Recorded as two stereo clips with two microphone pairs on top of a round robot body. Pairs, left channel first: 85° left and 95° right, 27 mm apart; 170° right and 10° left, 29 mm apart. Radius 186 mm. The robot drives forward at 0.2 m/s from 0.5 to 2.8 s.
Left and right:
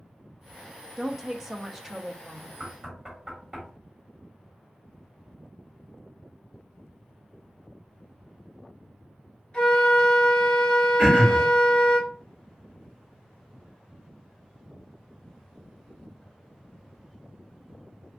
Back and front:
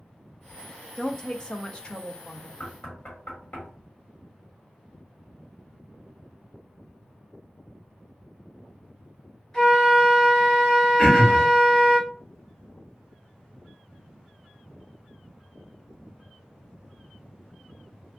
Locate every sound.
1.0 s a woman speaking: 165° right, 0.7 m; by 2.5 s 175° right, 0.8 m
2.6 s knocking: 160° right, 1.7 m
9.5 s a flute: 135° left, 1.8 m
11.0 s throat clearing: 140° right, 1.6 m